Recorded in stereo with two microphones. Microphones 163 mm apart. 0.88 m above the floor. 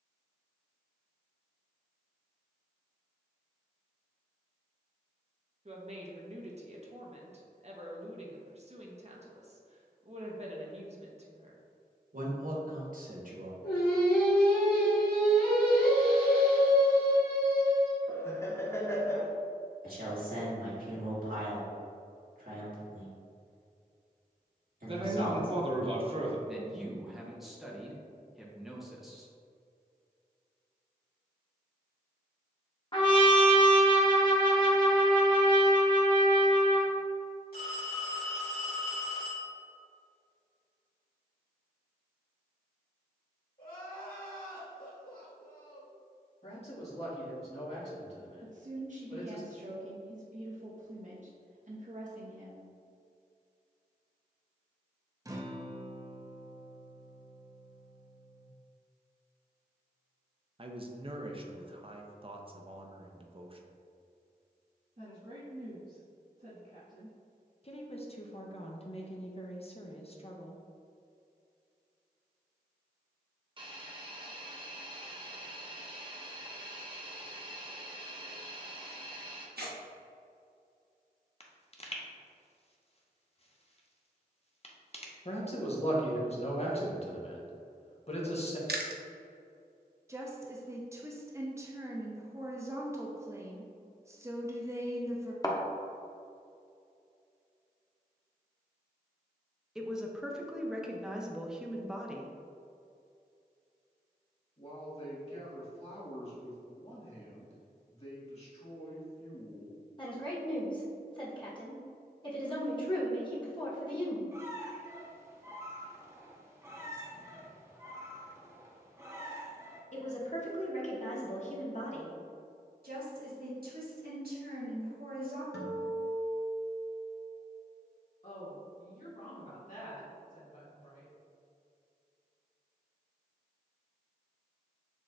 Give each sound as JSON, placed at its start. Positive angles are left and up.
{"t": 5.7, "sound": "a woman speaking", "side_deg": -45, "distance_m": 0.8}
{"t": 12.1, "sound": "a man speaking", "side_deg": -60, "distance_m": 1.1}
{"t": 13.6, "sound": "singing", "side_deg": 75, "distance_m": 1.4}
{"t": 18.1, "sound": "laughter", "side_deg": 15, "distance_m": 0.7}
{"t": 19.8, "sound": "a man speaking", "side_deg": -60, "distance_m": 2.0}
{"t": 24.9, "sound": "a man speaking", "side_deg": -35, "distance_m": 0.8}
{"t": 26.5, "sound": "a man speaking", "side_deg": 0, "distance_m": 0.7}
{"t": 32.9, "sound": "a trumpet", "side_deg": 30, "distance_m": 1.0}
{"t": 37.5, "sound": "a phone ringing", "side_deg": 65, "distance_m": 1.8}
{"t": 43.6, "sound": "crying", "side_deg": 60, "distance_m": 2.0}
{"t": 46.4, "sound": "a man speaking", "side_deg": 40, "distance_m": 1.7}
{"t": 48.4, "sound": "a woman speaking", "side_deg": -50, "distance_m": 0.7}
{"t": 55.2, "sound": "a guitar", "side_deg": -20, "distance_m": 0.6}
{"t": 60.6, "sound": "a man speaking", "side_deg": -35, "distance_m": 0.5}
{"t": 65.0, "sound": "a woman speaking", "side_deg": -60, "distance_m": 1.7}
{"t": 67.6, "sound": "a woman speaking", "side_deg": 40, "distance_m": 0.6}
{"t": 73.6, "sound": "a hiss", "side_deg": -30, "distance_m": 0.8}
{"t": 79.6, "sound": "tearing paper", "side_deg": -80, "distance_m": 0.8}
{"t": 81.4, "sound": "a pop", "side_deg": 40, "distance_m": 0.6}
{"t": 85.2, "sound": "a man speaking", "side_deg": 40, "distance_m": 0.9}
{"t": 88.7, "sound": "chewing", "side_deg": -80, "distance_m": 0.5}
{"t": 90.1, "sound": "a woman speaking", "side_deg": -15, "distance_m": 0.6}
{"t": 95.4, "sound": "a thud", "side_deg": 25, "distance_m": 0.7}
{"t": 99.8, "sound": "a woman speaking", "side_deg": -5, "distance_m": 0.6}
{"t": 104.6, "sound": "a man speaking", "side_deg": 40, "distance_m": 1.6}
{"t": 110.0, "sound": "a woman speaking", "side_deg": 30, "distance_m": 1.1}
{"t": 114.3, "sound": "a squeak", "side_deg": -15, "distance_m": 0.8}
{"t": 119.9, "sound": "a woman speaking", "side_deg": 45, "distance_m": 1.1}
{"t": 122.8, "sound": "a woman speaking", "side_deg": -70, "distance_m": 1.6}
{"t": 125.5, "sound": "a guitar", "side_deg": 90, "distance_m": 0.9}
{"t": 128.2, "sound": "a woman speaking", "side_deg": 55, "distance_m": 1.4}